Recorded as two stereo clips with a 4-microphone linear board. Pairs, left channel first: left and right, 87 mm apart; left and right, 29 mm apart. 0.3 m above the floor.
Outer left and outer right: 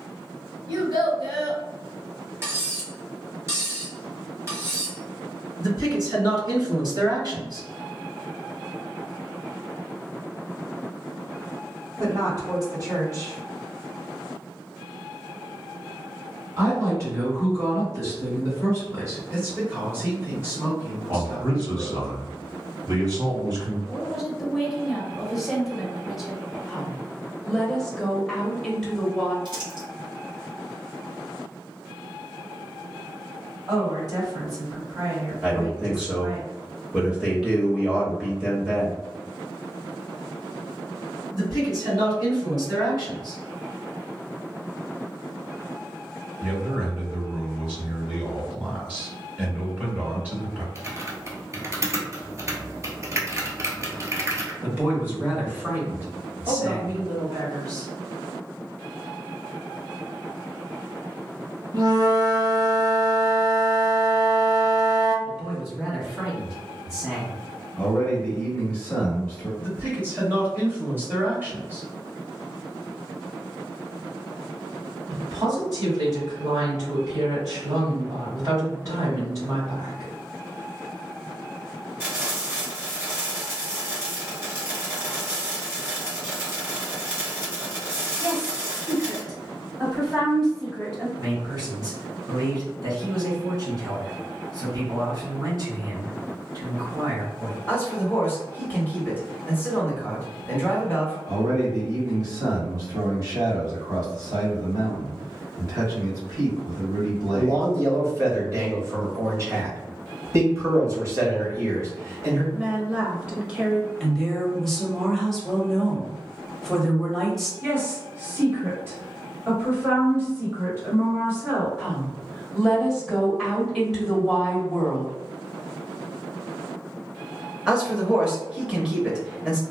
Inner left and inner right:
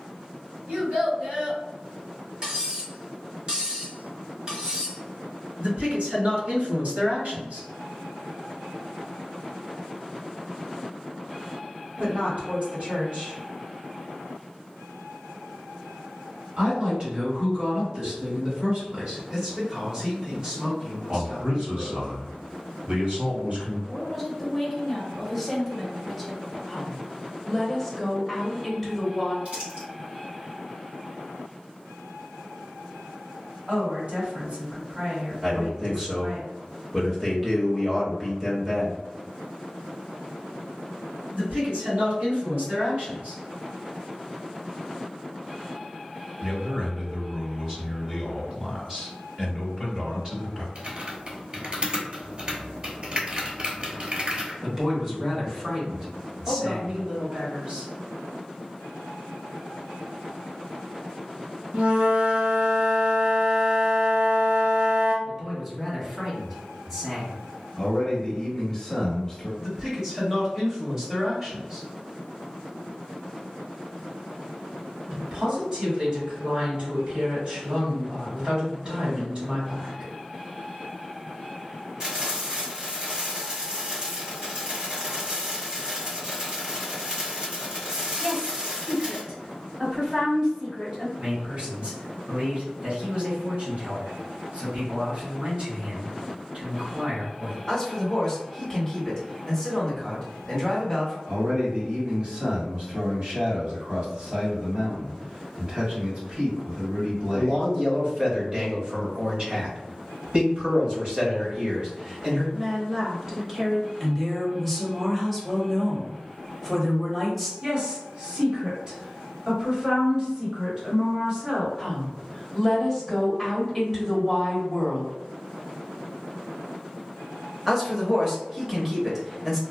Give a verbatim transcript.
You go, girl. The pickets had not influenced their actions. But not towards the church. I'd like to know who got up this thing in the first place. It's because he thinks smoking was on the princess side. The assault was con- Or was it the waking up of a sentiment which had come? Let us go out into the water. Oh, or deference and prayer. I don't think so. Right. But if they do, we ought to beat them back. The pickets had not influenced their actions. The other end of the room was nearly all glass and opened onto the back. The boy was rather frightened. Oh, don't be little beggars. Sang. Already the evening sun was through. The pickets had not influenced their actions. I positively declined to appear at Schlangenbad without a diamond to my back. Yes, secret. A profound secret of many persons believed that he was a fortune teller, so people often went to him to inquire what. As for the horse, he can keep it, and sit on the cart, and drive about. Already the evening sun was throwing shadows across the side of the mountain, and touching its peak with a ruddy blade. A long yellow feather dangled from her orange hat. Big pearls were set in her ears, and her man laughed and carried. And there was Sir Marhaus well known, for there were knights. Yes, secret. A profound secret among ourselves. Come, let us go out into the wide world. As for the horse, he can keep it, and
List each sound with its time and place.
0.7 s a child speaking: 70° right (ahead or behind), 1.8 m
2.4 s cutlery clinking: 30° right (ahead or behind), 1.1 m
5.6 s a man speaking: 55° right (ahead or behind), 1.9 m
12.0 s a woman speaking: 45° right (ahead or behind), 1.9 m
16.6 s a woman speaking: 40° right (ahead or behind), 1.9 m
19.3 s a man speaking: 25° right (ahead or behind), 1.6 m
21.1 s a man speaking: 50° right (ahead or behind), 1.7 m
23.9 s a woman speaking: centre (ahead or behind), 1.0 m
26.7 s a woman speaking: 5° left (ahead or behind), 1.0 m
29.4 s crumpling: 60° right (ahead or behind), 1.9 m
33.7 s a woman speaking: 50° right (ahead or behind), 1.9 m
35.4 s a man speaking: 10° right (ahead or behind), 1.1 m
41.3 s a man speaking: 55° right (ahead or behind), 1.9 m
46.4 s a man speaking: 20° right (ahead or behind), 1.8 m
50.8 s typing on a keyboard: 35° right (ahead or behind), 0.8 m
54.6 s a man speaking: 20° right (ahead or behind), 1.1 m
56.5 s a woman speaking: 45° right (ahead or behind), 1.5 m
61.7 s a flute: 50° right (ahead or behind), 0.8 m
65.2 s a man speaking: 15° right (ahead or behind), 1.7 m
67.8 s a man speaking: 20° left (ahead or behind), 1.4 m
69.6 s a man speaking: 20° right (ahead or behind), 1.2 m
75.1 s a woman speaking: 45° right (ahead or behind), 1.9 m
82.0 s frying: 30° right (ahead or behind), 1.7 m
88.2 s a woman speaking: 35° right (ahead or behind), 1.9 m
91.2 s a man speaking: 45° right (ahead or behind), 1.5 m
97.7 s a man speaking: 25° left (ahead or behind), 1.3 m
101.3 s a man speaking: 40° right (ahead or behind), 1.8 m
107.3 s a man speaking: 40° right (ahead or behind), 1.1 m
112.5 s a woman speaking: 15° right (ahead or behind), 0.9 m
114.0 s a woman speaking: centre (ahead or behind), 1.1 m
117.6 s a woman speaking: 30° right (ahead or behind), 1.7 m
121.8 s a woman speaking: centre (ahead or behind), 1.5 m
127.7 s a man speaking: 10° right (ahead or behind), 0.9 m